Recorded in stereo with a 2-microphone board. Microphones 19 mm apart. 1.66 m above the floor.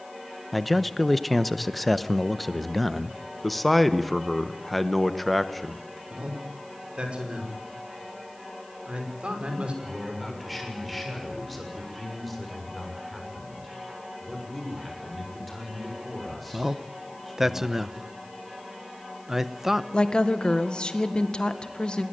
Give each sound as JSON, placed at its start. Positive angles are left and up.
{"t": 0.5, "sound": "a man speaking", "side_deg": 5, "distance_m": 1.0}
{"t": 3.4, "sound": "a man speaking", "side_deg": 5, "distance_m": 1.5}
{"t": 6.1, "sound": "a man speaking", "side_deg": -70, "distance_m": 5.0}
{"t": 9.8, "sound": "a man speaking", "side_deg": 5, "distance_m": 7.0}
{"t": 16.5, "sound": "a man speaking", "side_deg": -15, "distance_m": 0.9}
{"t": 19.9, "sound": "a woman speaking", "side_deg": 55, "distance_m": 1.8}